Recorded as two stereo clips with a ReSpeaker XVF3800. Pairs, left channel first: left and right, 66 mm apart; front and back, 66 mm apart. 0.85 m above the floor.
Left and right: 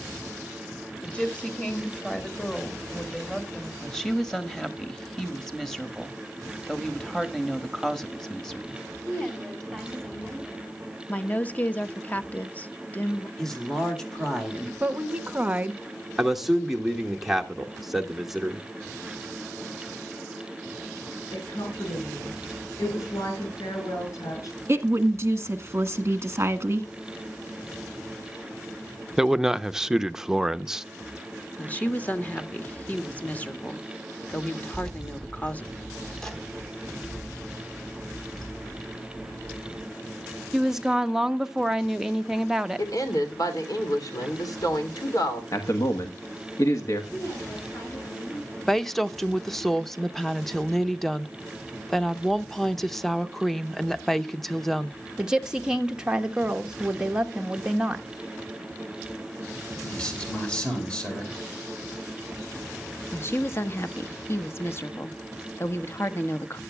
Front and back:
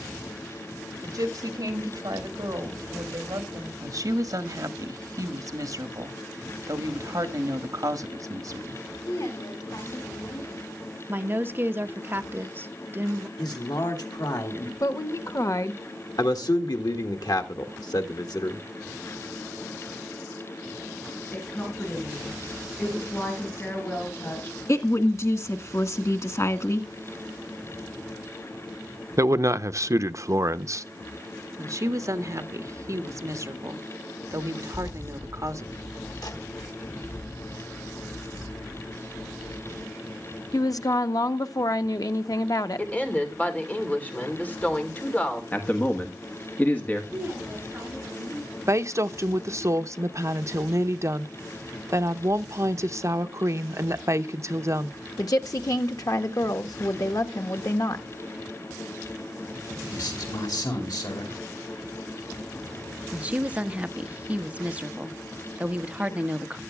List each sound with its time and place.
1.0 s a woman speaking: 160° left, 1.8 m
3.8 s a woman speaking: 175° left, 1.4 m
9.1 s a woman speaking: 10° left, 5.5 m
11.1 s a woman speaking: 145° left, 0.9 m
13.4 s a man speaking: 10° left, 2 m
14.8 s a woman speaking: 25° right, 1.1 m
16.2 s a man speaking: 5° right, 1.8 m
21.3 s a woman speaking: 55° left, 7 m
24.7 s a woman speaking: 40° right, 1.4 m
29.2 s a man speaking: 170° right, 0.6 m
31.6 s a woman speaking: 155° left, 1.4 m
34.7 s keys jangling: 10° left, 4 m
40.5 s a woman speaking: 5° right, 0.8 m
42.8 s a woman speaking: 65° left, 2.5 m
45.5 s a man speaking: 60° left, 1.3 m
47.1 s a woman speaking: 125° left, 6 m
48.7 s a woman speaking: 175° left, 0.7 m
55.2 s a woman speaking: 10° right, 1.1 m
59.8 s a man speaking: 15° left, 5 m
63.1 s a woman speaking: 120° left, 0.9 m